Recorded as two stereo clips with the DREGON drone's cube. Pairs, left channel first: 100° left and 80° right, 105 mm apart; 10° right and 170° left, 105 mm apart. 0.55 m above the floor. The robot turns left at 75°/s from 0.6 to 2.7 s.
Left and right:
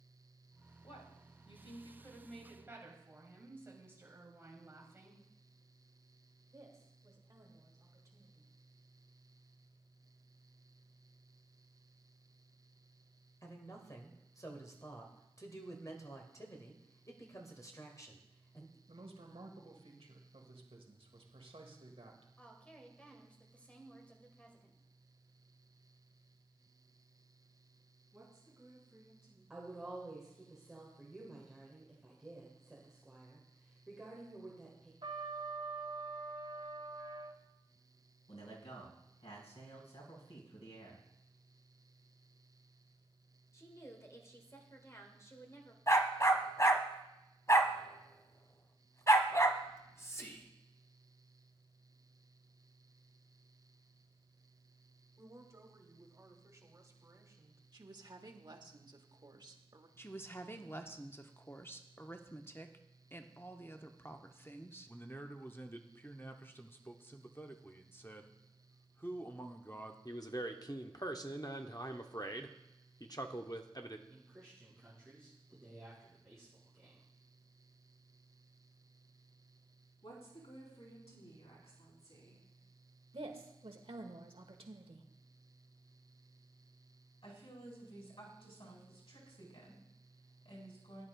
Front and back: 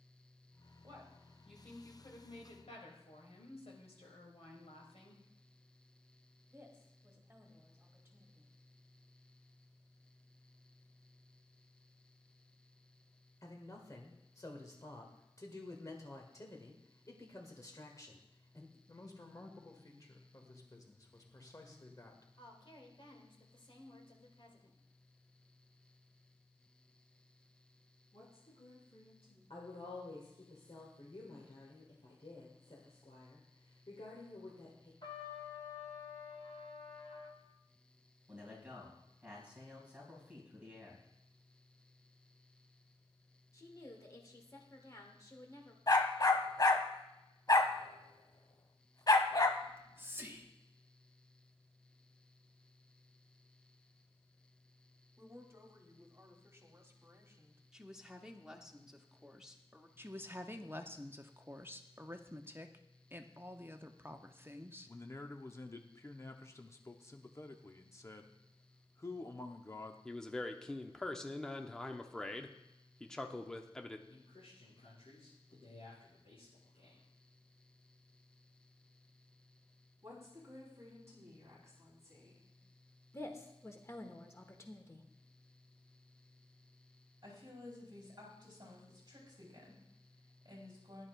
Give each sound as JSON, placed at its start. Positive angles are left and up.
{"t": 0.8, "sound": "a woman speaking", "azimuth_deg": 125, "distance_m": 2.5}
{"t": 6.5, "sound": "a woman speaking", "azimuth_deg": -115, "distance_m": 1.7}
{"t": 13.4, "sound": "a man speaking", "azimuth_deg": 45, "distance_m": 1.8}
{"t": 18.9, "sound": "a man speaking", "azimuth_deg": -65, "distance_m": 1.8}
{"t": 22.4, "sound": "a woman speaking", "azimuth_deg": 25, "distance_m": 1.9}
{"t": 28.1, "sound": "a woman speaking", "azimuth_deg": 5, "distance_m": 5.0}
{"t": 29.5, "sound": "a woman speaking", "azimuth_deg": 5, "distance_m": 1.9}
{"t": 35.0, "sound": "a trumpet", "azimuth_deg": -50, "distance_m": 1.3}
{"t": 38.3, "sound": "a man speaking", "azimuth_deg": 90, "distance_m": 3.5}
{"t": 43.5, "sound": "a woman speaking", "azimuth_deg": 45, "distance_m": 1.6}
{"t": 45.9, "sound": "a dog barking", "azimuth_deg": 40, "distance_m": 0.9}
{"t": 49.6, "sound": "whispering", "azimuth_deg": 130, "distance_m": 1.0}
{"t": 55.2, "sound": "a woman speaking", "azimuth_deg": -130, "distance_m": 1.4}
{"t": 57.7, "sound": "a woman speaking", "azimuth_deg": -105, "distance_m": 1.1}
{"t": 60.0, "sound": "a woman speaking", "azimuth_deg": 130, "distance_m": 0.7}
{"t": 64.9, "sound": "a man speaking", "azimuth_deg": 40, "distance_m": 0.8}
{"t": 70.0, "sound": "a man speaking", "azimuth_deg": 70, "distance_m": 0.8}
{"t": 74.1, "sound": "a man speaking", "azimuth_deg": 15, "distance_m": 6.0}
{"t": 80.0, "sound": "a woman speaking", "azimuth_deg": 110, "distance_m": 4.5}
{"t": 83.1, "sound": "a woman speaking", "azimuth_deg": -70, "distance_m": 1.3}
{"t": 87.2, "sound": "a woman speaking", "azimuth_deg": 120, "distance_m": 4.0}